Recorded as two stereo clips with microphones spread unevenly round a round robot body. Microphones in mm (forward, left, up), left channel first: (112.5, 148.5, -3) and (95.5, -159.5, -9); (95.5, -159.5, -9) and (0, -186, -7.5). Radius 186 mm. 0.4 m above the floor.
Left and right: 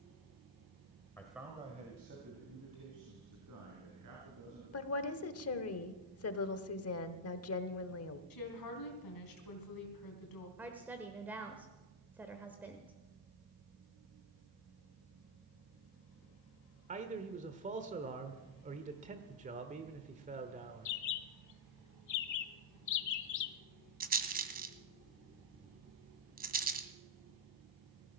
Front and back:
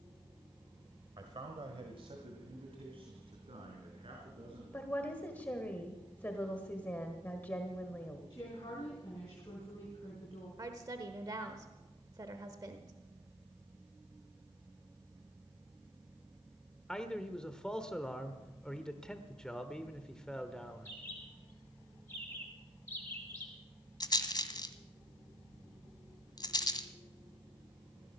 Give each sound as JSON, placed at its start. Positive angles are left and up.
{"t": 1.2, "sound": "a man speaking", "azimuth_deg": 170, "distance_m": 1.3}
{"t": 4.7, "sound": "a woman speaking", "azimuth_deg": 85, "distance_m": 1.1}
{"t": 8.3, "sound": "a woman speaking", "azimuth_deg": 90, "distance_m": 3.0}
{"t": 10.6, "sound": "a woman speaking", "azimuth_deg": -175, "distance_m": 1.0}
{"t": 16.9, "sound": "a man speaking", "azimuth_deg": -60, "distance_m": 1.3}
{"t": 20.9, "sound": "a bird", "azimuth_deg": 85, "distance_m": 0.7}
{"t": 24.0, "sound": "a rattle", "azimuth_deg": -30, "distance_m": 1.8}